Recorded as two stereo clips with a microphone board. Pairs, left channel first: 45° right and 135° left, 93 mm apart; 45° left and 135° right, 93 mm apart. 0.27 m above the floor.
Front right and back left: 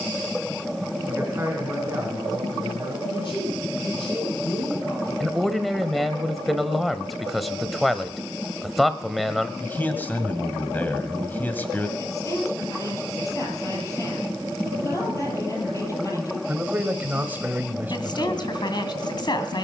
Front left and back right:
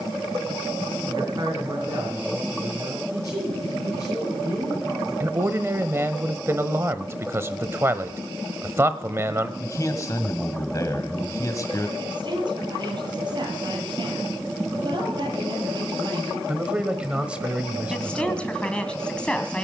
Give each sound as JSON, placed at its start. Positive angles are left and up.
{"t": 1.1, "sound": "a man speaking", "azimuth_deg": -160, "distance_m": 3.0}
{"t": 3.1, "sound": "a man speaking", "azimuth_deg": -80, "distance_m": 6.5}
{"t": 5.2, "sound": "a man speaking", "azimuth_deg": -135, "distance_m": 1.0}
{"t": 9.6, "sound": "a man speaking", "azimuth_deg": 15, "distance_m": 1.6}
{"t": 12.0, "sound": "a woman speaking", "azimuth_deg": -100, "distance_m": 6.5}
{"t": 16.5, "sound": "a man speaking", "azimuth_deg": 165, "distance_m": 1.2}
{"t": 17.9, "sound": "a woman speaking", "azimuth_deg": -30, "distance_m": 2.0}